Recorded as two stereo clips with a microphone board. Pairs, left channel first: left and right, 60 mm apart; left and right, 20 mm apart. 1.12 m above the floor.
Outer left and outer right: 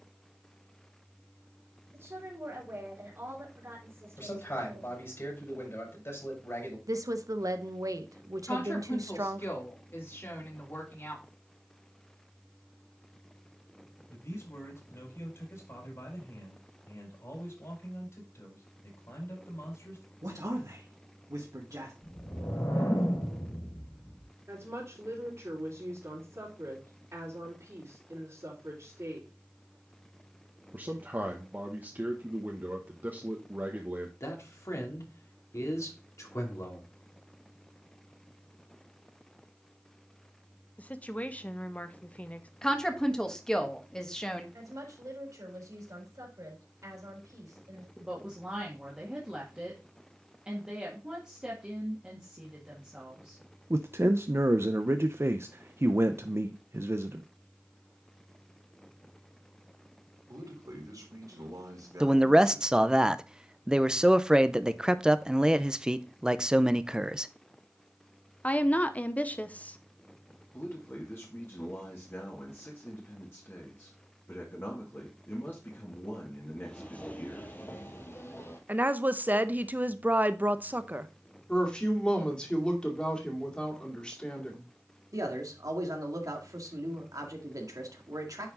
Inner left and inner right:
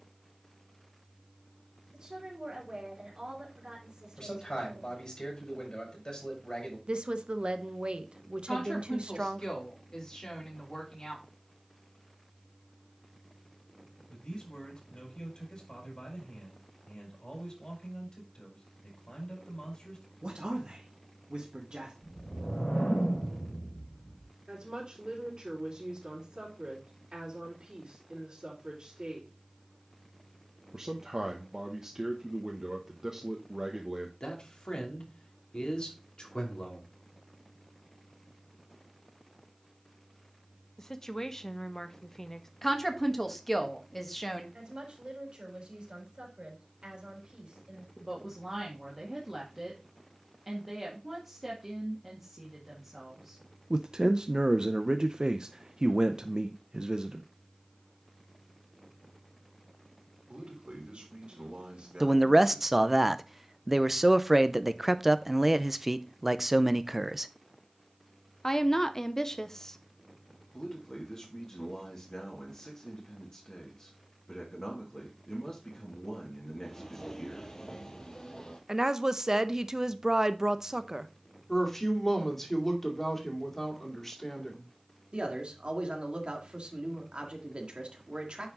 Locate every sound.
1.9 s a woman speaking: 40° right (ahead or behind), 3.5 m
4.2 s a man speaking: 45° left (ahead or behind), 5 m
6.9 s a woman speaking: 70° right (ahead or behind), 0.9 m
8.5 s a woman speaking: 40° left (ahead or behind), 3 m
14.1 s a man speaking: 55° left (ahead or behind), 5.5 m
20.2 s a man speaking: 70° right (ahead or behind), 1.8 m
22.0 s a whoosh: 85° left, 5 m
24.5 s a woman speaking: 50° right (ahead or behind), 4 m
30.7 s a man speaking: 30° right (ahead or behind), 1.0 m
34.2 s a man speaking: 55° left (ahead or behind), 2.5 m
40.8 s a woman speaking: 25° left (ahead or behind), 0.8 m
42.6 s a woman speaking: 10° left (ahead or behind), 1.4 m
44.5 s a woman speaking: 65° right (ahead or behind), 4 m
48.0 s a woman speaking: 15° right (ahead or behind), 1.6 m
53.7 s a man speaking: 45° right (ahead or behind), 0.6 m
60.3 s a man speaking: 85° right, 3.5 m
62.0 s a man speaking: 15° right (ahead or behind), 0.5 m
68.4 s a woman speaking: 25° left (ahead or behind), 0.7 m
70.5 s a man speaking: 40° left (ahead or behind), 2.5 m
76.6 s footsteps: 15° left (ahead or behind), 1.2 m; by 78.6 s 45° left (ahead or behind), 1.6 m
78.7 s a woman speaking: 30° right (ahead or behind), 0.6 m
81.5 s a woman speaking: 15° left (ahead or behind), 2.5 m
85.1 s a man speaking: 70° right (ahead or behind), 1.9 m